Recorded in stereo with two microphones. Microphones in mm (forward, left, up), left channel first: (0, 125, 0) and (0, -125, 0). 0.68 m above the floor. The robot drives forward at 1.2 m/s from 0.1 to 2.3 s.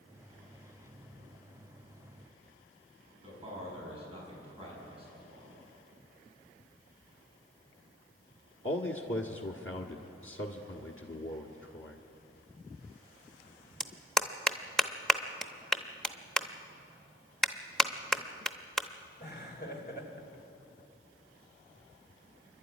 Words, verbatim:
So far, there is nothing to write myself on. All these places were founded subsequently to the war with Troy.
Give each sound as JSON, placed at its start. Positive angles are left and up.
{"t": 3.2, "sound": "a man speaking", "side_deg": -25, "distance_m": 7.0}
{"t": 8.7, "sound": "a man speaking", "side_deg": 55, "distance_m": 1.3}
{"t": 13.8, "sound": "a clap", "side_deg": 0, "distance_m": 0.8}
{"t": 19.2, "sound": "laughter", "side_deg": 40, "distance_m": 3.5}